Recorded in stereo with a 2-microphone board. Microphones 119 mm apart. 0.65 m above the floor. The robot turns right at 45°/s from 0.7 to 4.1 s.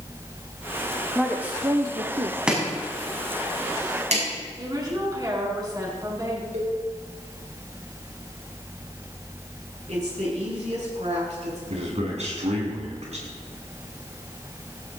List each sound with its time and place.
1.1 s a woman speaking: 175° right, 1.2 m; by 2.4 s 120° right, 1.2 m
2.5 s chopping: 5° right (ahead or behind), 6 m; by 4.2 s 75° right (ahead or behind), 6 m
4.6 s a woman speaking: 35° right (ahead or behind), 6 m
6.5 s a cowbell: 65° right (ahead or behind), 6 m
9.9 s a woman speaking: 70° right (ahead or behind), 7.5 m
11.7 s a man speaking: 70° right (ahead or behind), 6.5 m